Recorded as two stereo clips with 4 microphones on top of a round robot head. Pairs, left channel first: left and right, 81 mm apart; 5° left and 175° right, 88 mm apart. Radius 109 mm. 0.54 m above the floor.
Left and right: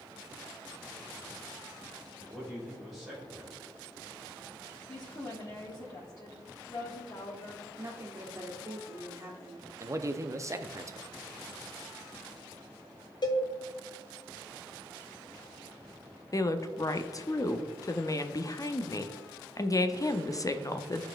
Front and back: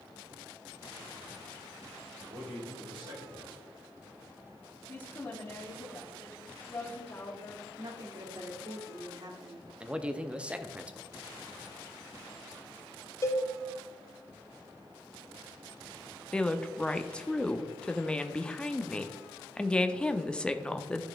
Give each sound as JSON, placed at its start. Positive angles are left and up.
{"t": 2.2, "sound": "a man speaking", "azimuth_deg": 180, "distance_m": 3.5}
{"t": 4.9, "sound": "a woman speaking", "azimuth_deg": 60, "distance_m": 1.9}
{"t": 7.8, "sound": "a woman speaking", "azimuth_deg": -140, "distance_m": 1.7}
{"t": 9.8, "sound": "a man speaking", "azimuth_deg": -105, "distance_m": 0.7}
{"t": 13.2, "sound": "a cowbell", "azimuth_deg": 60, "distance_m": 1.0}
{"t": 16.3, "sound": "a woman speaking", "azimuth_deg": 80, "distance_m": 0.8}